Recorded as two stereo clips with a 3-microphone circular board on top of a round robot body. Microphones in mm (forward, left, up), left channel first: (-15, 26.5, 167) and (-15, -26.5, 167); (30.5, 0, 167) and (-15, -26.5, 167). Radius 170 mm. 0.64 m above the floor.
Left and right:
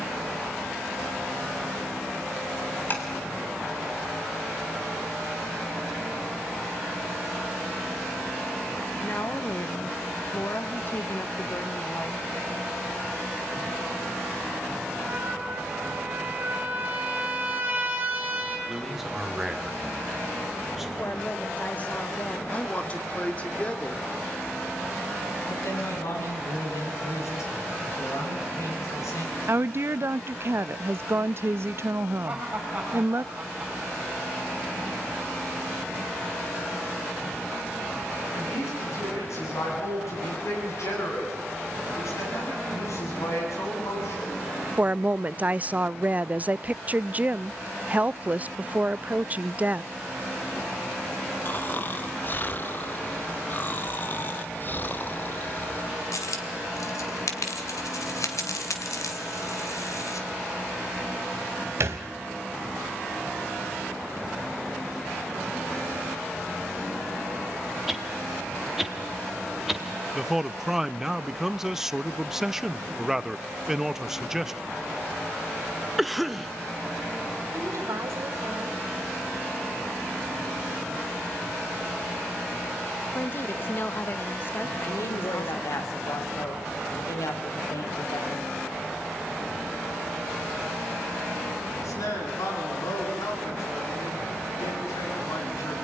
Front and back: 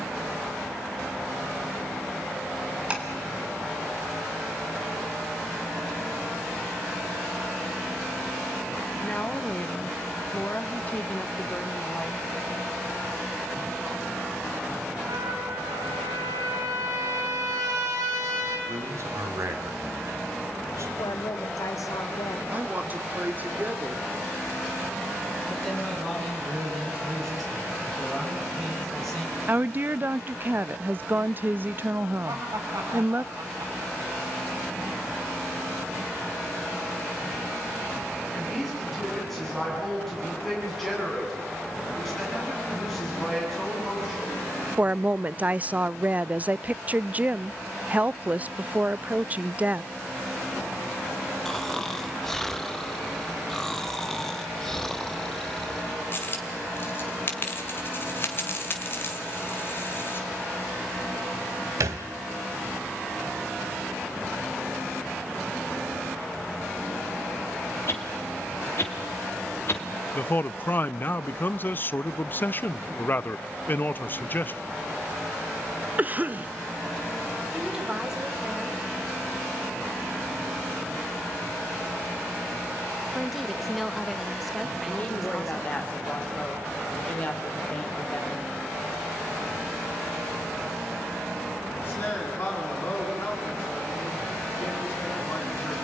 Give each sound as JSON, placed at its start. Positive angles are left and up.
{"t": 2.9, "sound": "tapping", "azimuth_deg": 140, "distance_m": 3.5}
{"t": 9.0, "sound": "a woman speaking", "azimuth_deg": 80, "distance_m": 1.3}
{"t": 15.1, "sound": "a trumpet", "azimuth_deg": -145, "distance_m": 6.0}
{"t": 18.7, "sound": "a man speaking", "azimuth_deg": -175, "distance_m": 3.5}
{"t": 21.0, "sound": "a woman speaking", "azimuth_deg": 30, "distance_m": 3.0}
{"t": 22.5, "sound": "a man speaking", "azimuth_deg": 150, "distance_m": 2.5}
{"t": 25.5, "sound": "a man speaking", "azimuth_deg": 110, "distance_m": 7.5}
{"t": 29.5, "sound": "a woman speaking", "azimuth_deg": -110, "distance_m": 0.7}
{"t": 32.2, "sound": "laughter", "azimuth_deg": -155, "distance_m": 5.0}
{"t": 38.3, "sound": "a woman speaking", "azimuth_deg": 115, "distance_m": 9.0}
{"t": 44.8, "sound": "a woman speaking", "azimuth_deg": -120, "distance_m": 0.5}
{"t": 51.5, "sound": "snoring", "azimuth_deg": 105, "distance_m": 1.5}
{"t": 56.1, "sound": "a dropped coin", "azimuth_deg": 75, "distance_m": 2.0}
{"t": 61.8, "sound": "a thud", "azimuth_deg": -130, "distance_m": 1.3}
{"t": 67.9, "sound": "a whoosh", "azimuth_deg": -5, "distance_m": 2.0}
{"t": 70.1, "sound": "a man speaking", "azimuth_deg": -10, "distance_m": 0.7}
{"t": 76.0, "sound": "a cough", "azimuth_deg": 180, "distance_m": 1.0}
{"t": 77.5, "sound": "a woman speaking", "azimuth_deg": -75, "distance_m": 3.0}
{"t": 83.1, "sound": "a woman speaking", "azimuth_deg": 120, "distance_m": 0.9}
{"t": 84.9, "sound": "a woman speaking", "azimuth_deg": 90, "distance_m": 3.5}
{"t": 91.8, "sound": "a man speaking", "azimuth_deg": 80, "distance_m": 9.0}